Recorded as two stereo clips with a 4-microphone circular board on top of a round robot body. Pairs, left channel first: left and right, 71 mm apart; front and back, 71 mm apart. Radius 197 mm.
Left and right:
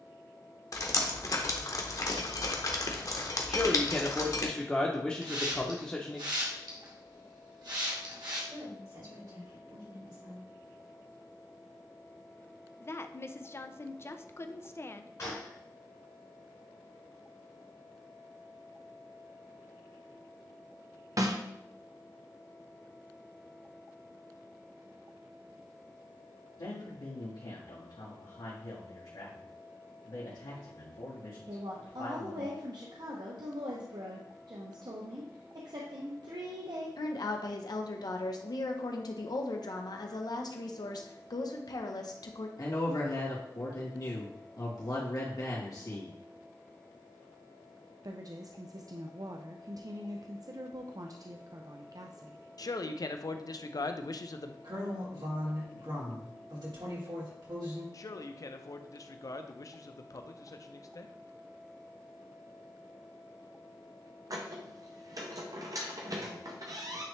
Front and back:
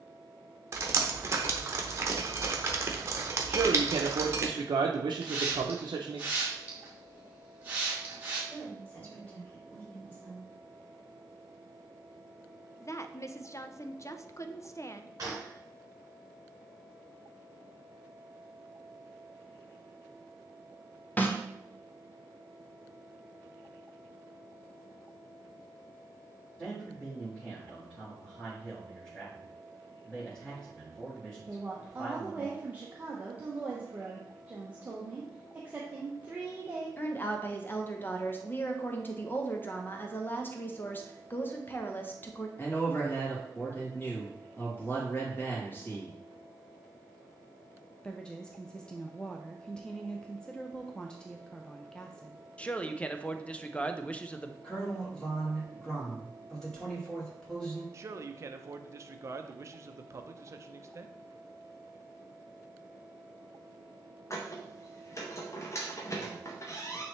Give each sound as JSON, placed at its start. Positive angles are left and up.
{"t": 0.7, "sound": "dripping", "azimuth_deg": 125, "distance_m": 1.0}
{"t": 3.5, "sound": "a man speaking", "azimuth_deg": 165, "distance_m": 0.7}
{"t": 5.2, "sound": "a hiss", "azimuth_deg": -115, "distance_m": 1.3}
{"t": 8.5, "sound": "a woman speaking", "azimuth_deg": -70, "distance_m": 3.5}
{"t": 12.8, "sound": "a woman speaking", "azimuth_deg": 40, "distance_m": 0.6}
{"t": 15.2, "sound": "a gunshot", "azimuth_deg": 135, "distance_m": 1.2}
{"t": 21.2, "sound": "a snare drum", "azimuth_deg": -60, "distance_m": 1.0}
{"t": 26.6, "sound": "a man speaking", "azimuth_deg": 80, "distance_m": 1.8}
{"t": 31.5, "sound": "a woman speaking", "azimuth_deg": -110, "distance_m": 0.9}
{"t": 37.0, "sound": "a woman speaking", "azimuth_deg": 60, "distance_m": 0.9}
{"t": 42.6, "sound": "a man speaking", "azimuth_deg": 60, "distance_m": 2.5}
{"t": 48.0, "sound": "a woman speaking", "azimuth_deg": -75, "distance_m": 0.6}
{"t": 52.6, "sound": "a man speaking", "azimuth_deg": 70, "distance_m": 0.7}
{"t": 54.6, "sound": "a man speaking", "azimuth_deg": -80, "distance_m": 3.0}
{"t": 57.9, "sound": "a man speaking", "azimuth_deg": 130, "distance_m": 0.6}
{"t": 64.3, "sound": "a squeak", "azimuth_deg": -50, "distance_m": 0.5}